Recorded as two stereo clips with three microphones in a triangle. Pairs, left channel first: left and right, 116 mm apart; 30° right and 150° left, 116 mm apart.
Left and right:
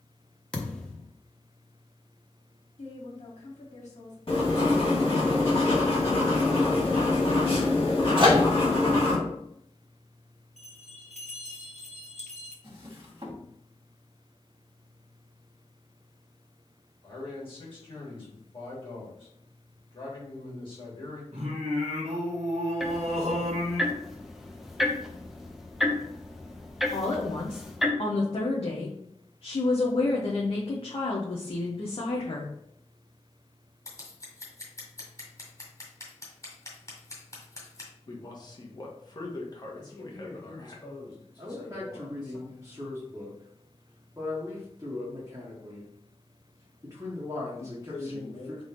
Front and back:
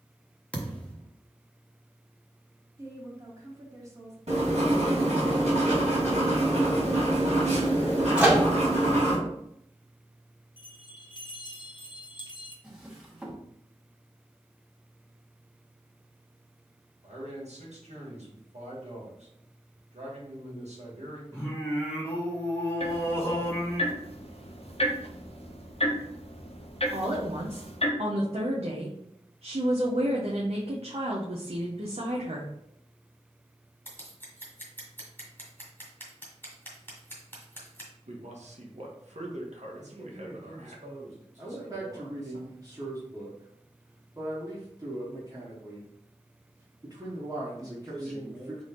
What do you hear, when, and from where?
0.5 s a thud: 25° left, 0.9 m
2.8 s a woman speaking: 90° left, 2 m
4.3 s writing: 130° left, 2 m
8.2 s a microwave: 130° right, 1.4 m
10.6 s a bell: 80° right, 0.9 m
12.6 s a drawer: 130° right, 1.3 m
17.0 s a man speaking: 130° left, 1.9 m
21.3 s singing: 100° right, 1.7 m
22.8 s ticking: straight ahead, 0.6 m
26.9 s a woman speaking: 125° left, 0.8 m
33.9 s scissors: 40° left, 1.8 m
38.1 s a man speaking: 145° left, 1.3 m
39.8 s a man speaking: 145° left, 2 m
41.4 s a man speaking: 150° right, 1.2 m
47.5 s a man speaking: 55° left, 1.1 m